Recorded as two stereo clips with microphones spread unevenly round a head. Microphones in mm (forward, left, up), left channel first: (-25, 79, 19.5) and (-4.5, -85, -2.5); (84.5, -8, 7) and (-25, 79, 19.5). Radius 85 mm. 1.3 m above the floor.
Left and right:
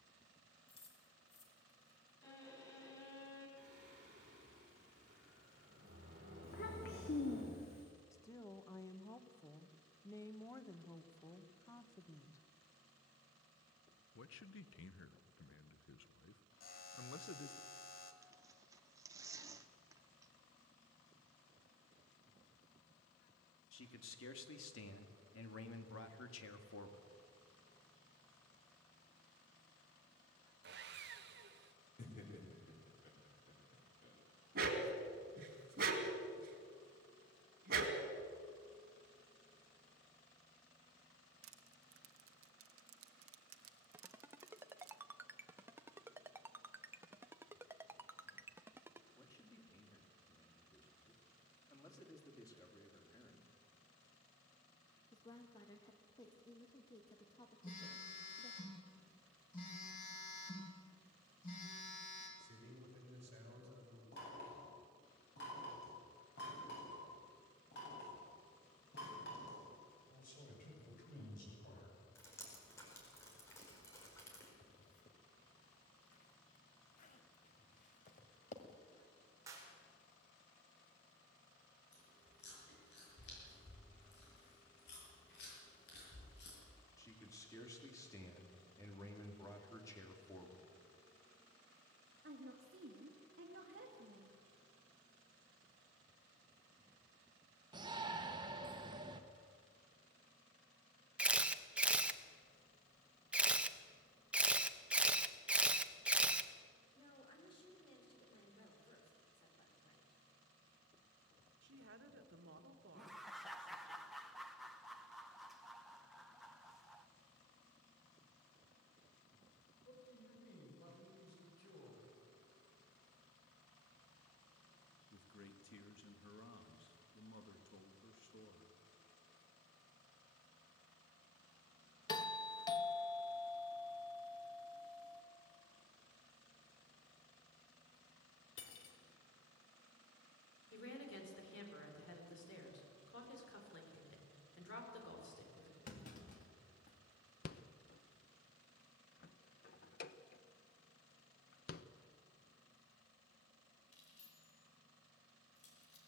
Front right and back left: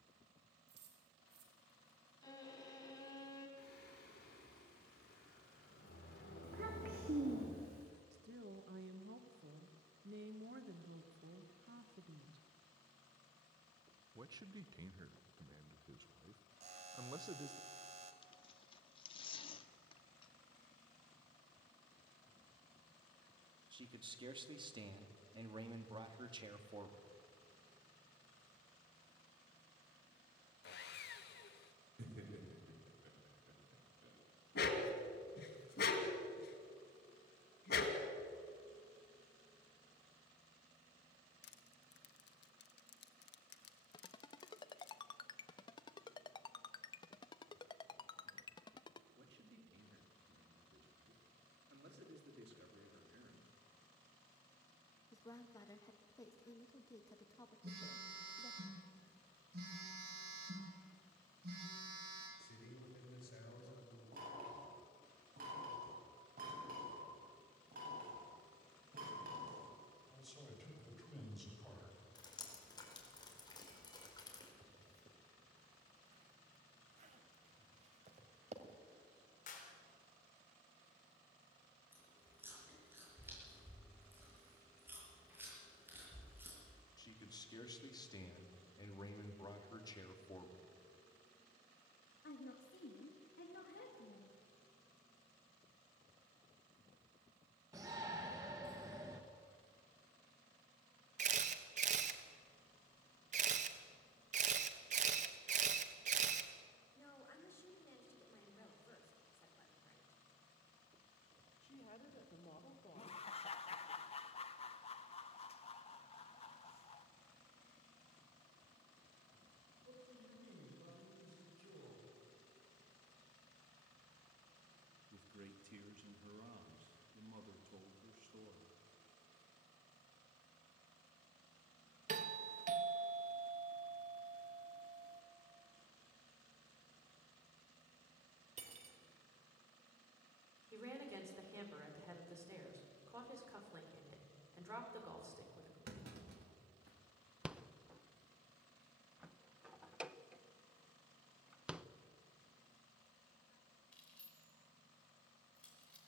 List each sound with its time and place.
0.7 s keys jangling: 155° left, 3 m; by 2.1 s 135° left, 4 m
2.2 s a violin: 25° left, 3 m
3.6 s singing: 35° right, 5 m
6.4 s a child speaking: 130° left, 2.5 m
8.1 s a woman speaking: 170° left, 1.2 m
14.2 s a man speaking: 80° left, 0.8 m
16.6 s a buzzer: 115° left, 1.9 m
18.2 s tearing paper: 10° right, 0.9 m
23.7 s a man speaking: 85° left, 2.0 m
30.6 s sawing: 50° right, 1.2 m
32.0 s laughter: 140° left, 3.5 m
34.5 s a dog barking: 40° right, 2.5 m
41.4 s crushing: 70° right, 1.1 m
43.9 s a ringtone: 5° right, 0.6 m
49.1 s a man speaking: 170° left, 3 m
55.1 s a woman speaking: 30° left, 1.4 m
57.6 s a phone buzzing: 140° left, 6.5 m
62.4 s a man speaking: 25° right, 6 m
64.1 s knocking: 120° left, 9 m
70.1 s a man speaking: 50° left, 8.5 m
72.2 s dripping: 25° left, 4.5 m
74.6 s a zipper: 125° left, 1.8 m
79.5 s a clap: 10° right, 4.5 m
81.9 s chewing: 65° left, 9.5 m
87.0 s a man speaking: 25° left, 3 m
92.2 s a woman speaking: 50° right, 2.5 m
97.7 s a shout: 145° right, 1.2 m
101.2 s a camera shutter: 165° right, 1.0 m
107.0 s a woman speaking: 35° left, 4.5 m
111.6 s a woman speaking: 95° right, 1.6 m
113.0 s laughter: 5° left, 1.2 m
119.8 s a man speaking: 130° left, 7.5 m
125.1 s a man speaking: 115° left, 2.5 m
132.1 s a doorbell: 165° left, 1.0 m
138.6 s cutlery clinking: 110° left, 2.5 m
140.7 s a woman speaking: 70° left, 4.5 m
145.9 s a clunk: 140° left, 2.5 m
147.4 s a rattle: 60° left, 0.7 m
153.9 s keys jangling: 45° left, 4.5 m